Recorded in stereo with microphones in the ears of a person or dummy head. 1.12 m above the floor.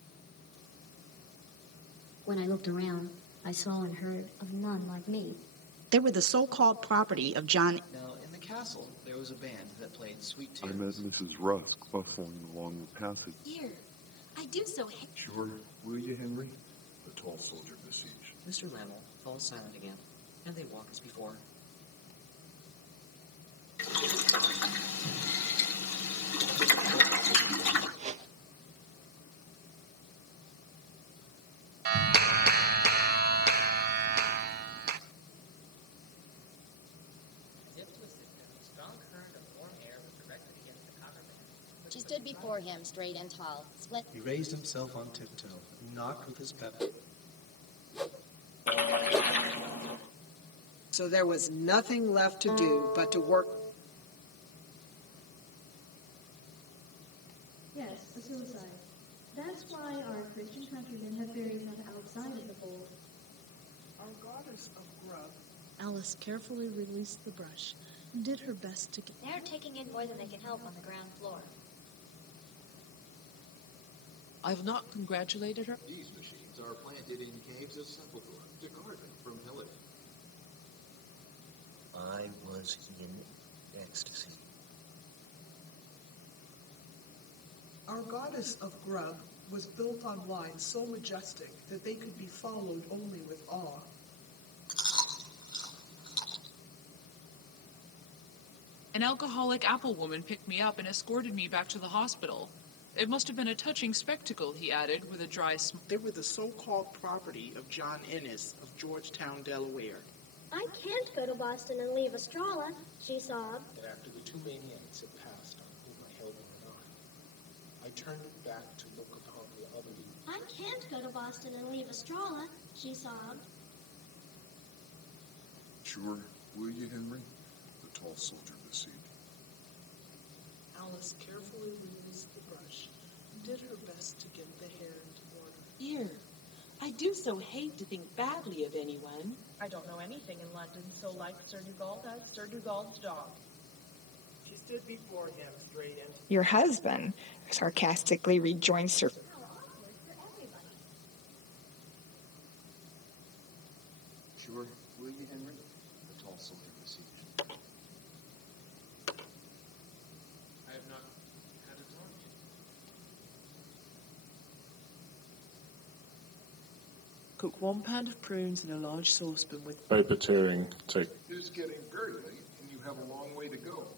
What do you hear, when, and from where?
2.3 s a woman speaking: 70° left (ahead or behind), 3 m; by 5.4 s 75° left (ahead or behind), 4.5 m
5.9 s a woman speaking: 70° right (ahead or behind), 0.5 m
7.9 s a man speaking: 50° left (ahead or behind), 5 m
10.6 s a man speaking: 10° right (ahead or behind), 0.7 m
13.4 s a woman speaking: 80° left, 1.8 m
15.2 s a man speaking: 40° left (ahead or behind), 5 m
18.4 s a man speaking: 80° left, 3 m
23.8 s boiling: 70° left (ahead or behind), 5 m
28.0 s a whoosh: 35° right (ahead or behind), 1.5 m
31.9 s a clap: 55° right (ahead or behind), 0.9 m
37.6 s a man speaking: 75° left (ahead or behind), 9.5 m
41.9 s a woman speaking: 30° left (ahead or behind), 1.0 m
44.1 s a man speaking: 60° left (ahead or behind), 4 m
46.8 s a whoosh: 5° left (ahead or behind), 1.1 m
48.7 s a splash: 40° left (ahead or behind), 5 m
50.9 s a woman speaking: 70° left (ahead or behind), 1.3 m
52.5 s a guitar: 60° left (ahead or behind), 4 m
57.7 s a woman speaking: 50° left (ahead or behind), 7.5 m
64.0 s a woman speaking: 45° left (ahead or behind), 4 m
65.8 s a woman speaking: 55° right (ahead or behind), 1.0 m
69.2 s a woman speaking: 75° left (ahead or behind), 5 m
74.4 s a woman speaking: 65° left (ahead or behind), 0.7 m
75.9 s a man speaking: 20° left (ahead or behind), 9 m
81.9 s a man speaking: 85° right, 3.5 m
87.9 s a woman speaking: 80° left, 6.5 m
94.7 s chewing: 20° left (ahead or behind), 5 m
98.9 s a woman speaking: 75° left (ahead or behind), 1.1 m
105.9 s a woman speaking: 60° left (ahead or behind), 1.2 m
110.5 s a woman speaking: 35° left (ahead or behind), 1.9 m
113.8 s a man speaking: 75° left (ahead or behind), 4 m
120.3 s a woman speaking: 90° left, 8.5 m
125.8 s a man speaking: 65° left (ahead or behind), 1.6 m
130.7 s a woman speaking: 75° left (ahead or behind), 6.5 m
135.8 s a woman speaking: 25° left (ahead or behind), 1.7 m
139.6 s a woman speaking: 5° left (ahead or behind), 4.5 m
144.4 s a woman speaking: 40° left (ahead or behind), 5 m
146.3 s a woman speaking: 30° left (ahead or behind), 0.6 m
149.2 s a woman speaking: 25° left (ahead or behind), 5.5 m
154.4 s a man speaking: 15° left (ahead or behind), 5 m
157.4 s chopping: 80° left, 5 m
160.7 s a man speaking: 85° left, 9.5 m
167.4 s a woman speaking: 15° left (ahead or behind), 1.1 m
169.9 s tearing paper: 35° right (ahead or behind), 0.5 m
171.3 s a man speaking: centre (ahead or behind), 8.5 m